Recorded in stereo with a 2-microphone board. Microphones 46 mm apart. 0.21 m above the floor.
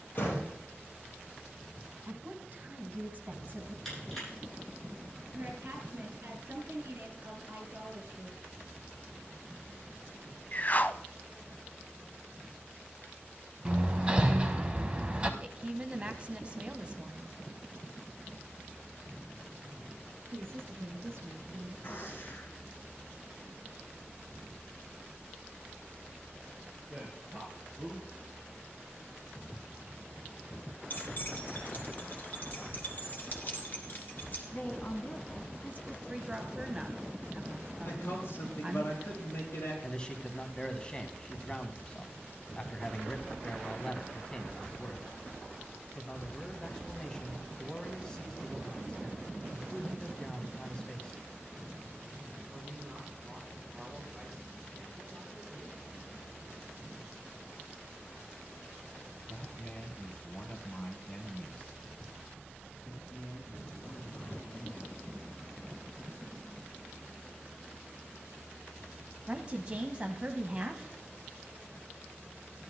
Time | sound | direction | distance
0.1 | a door slam | 45° left (ahead or behind) | 5 m
2.0 | a woman speaking | 40° right (ahead or behind) | 2.0 m
3.9 | crushing | 10° left (ahead or behind) | 7.5 m
5.3 | a woman speaking | 50° right (ahead or behind) | 3.5 m
10.5 | a whoosh | 35° left (ahead or behind) | 0.5 m
13.7 | hammering | 25° right (ahead or behind) | 1.2 m
15.4 | a woman speaking | 25° right (ahead or behind) | 1.0 m
20.3 | a woman speaking | 55° right (ahead or behind) | 3 m
21.8 | a gunshot | 55° left (ahead or behind) | 3 m
26.9 | a man speaking | centre (ahead or behind) | 3 m
30.9 | keys jangling | 40° left (ahead or behind) | 1.9 m
34.5 | a woman speaking | 35° left (ahead or behind) | 1.4 m
36.1 | a woman speaking | 20° right (ahead or behind) | 1.0 m
37.8 | a man speaking | 60° left (ahead or behind) | 5 m
39.8 | a man speaking | 20° left (ahead or behind) | 1.2 m
46.0 | a man speaking | 15° left (ahead or behind) | 1.4 m
52.5 | a man speaking | 5° right (ahead or behind) | 4.5 m
59.3 | a man speaking | 35° left (ahead or behind) | 1.4 m
62.9 | a man speaking | 70° left (ahead or behind) | 4.5 m
69.3 | a woman speaking | 25° right (ahead or behind) | 1.1 m